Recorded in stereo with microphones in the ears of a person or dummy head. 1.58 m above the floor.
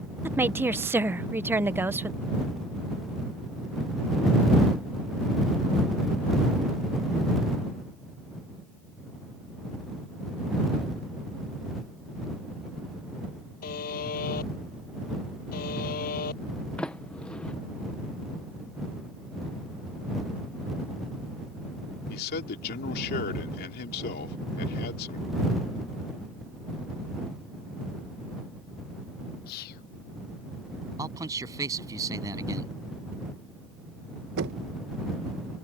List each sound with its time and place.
0.2 s a woman speaking: 10° right (ahead or behind)
13.6 s a buzzer: 50° left (ahead or behind)
16.8 s a sliding door: 5° left (ahead or behind)
22.1 s a man speaking: 55° left (ahead or behind)
29.5 s whispering: 50° left (ahead or behind)
31.0 s a man speaking: 20° right (ahead or behind)
34.4 s knocking: 60° right (ahead or behind)